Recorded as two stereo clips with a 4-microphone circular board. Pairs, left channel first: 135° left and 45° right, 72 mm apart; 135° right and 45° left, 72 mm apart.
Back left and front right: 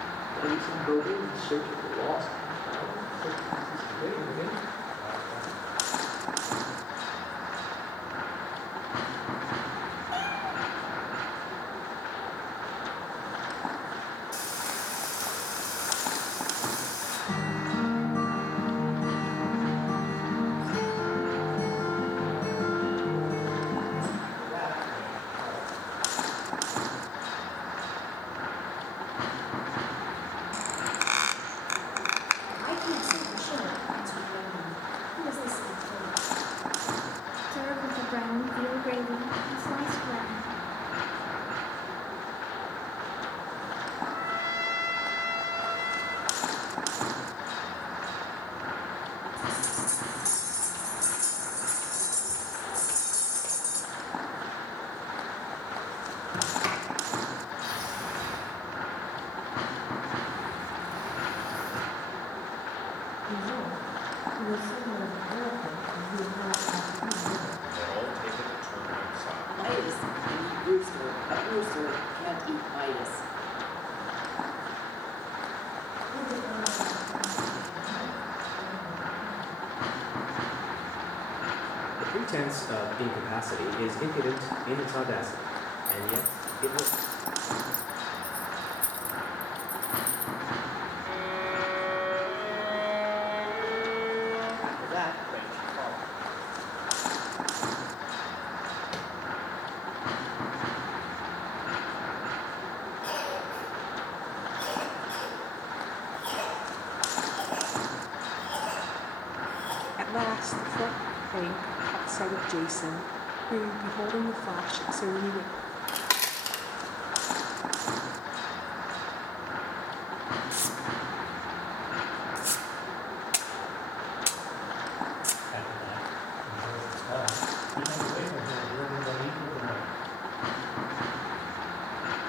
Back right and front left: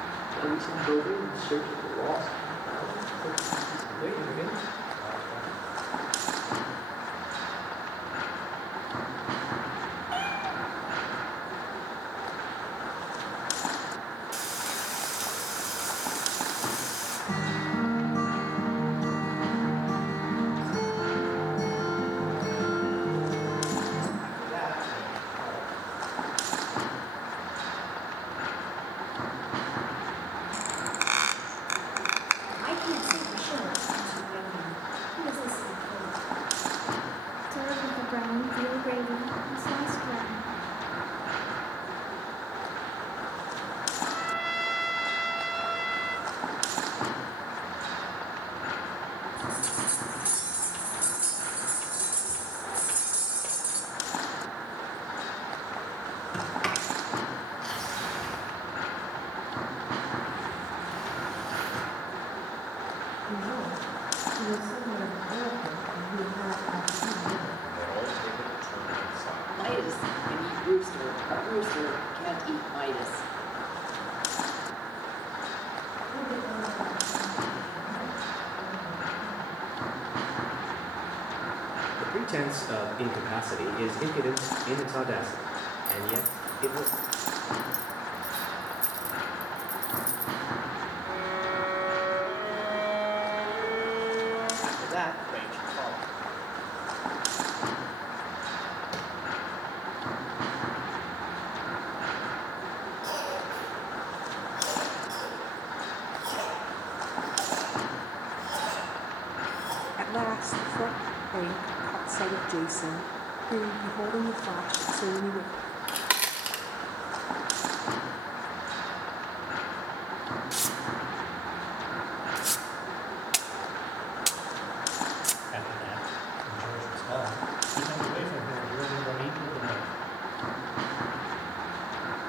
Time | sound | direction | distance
0.4 | a man speaking | 135° left | 1.6 m
3.9 | a man speaking | 160° left | 3 m
10.1 | a cat meowing | 70° right | 1.9 m
14.3 | frying | 130° left | 5 m
17.3 | a guitar | 175° right | 6.5 m
24.2 | a man speaking | 55° right | 3.5 m
30.5 | a squeak | straight ahead | 0.6 m
32.6 | a woman speaking | 110° left | 4.5 m
37.5 | a woman speaking | 20° left | 1.6 m
44.0 | a trumpet | 45° right | 0.7 m
49.4 | a bell | 110° left | 1.5 m
56.3 | a sliding door | 55° right | 2 m
63.3 | a woman speaking | 120° left | 7 m
67.6 | a man speaking | 120° right | 3 m
69.5 | a woman speaking | 70° right | 1.6 m
76.1 | a woman speaking | 85° right | 6.5 m
82.0 | a man speaking | 110° left | 1.3 m
85.8 | keys jangling | 165° right | 0.7 m
91.0 | a violin | 20° left | 8 m
94.6 | a man speaking | 50° right | 2 m
98.9 | tapping | 30° left | 1.5 m
103.0 | a cough | 70° left | 7 m
110.0 | a woman speaking | 155° right | 0.8 m
115.5 | a crack | 105° left | 1.3 m
120.5 | tearing paper | 40° right | 0.7 m
125.5 | a man speaking | 140° left | 4.5 m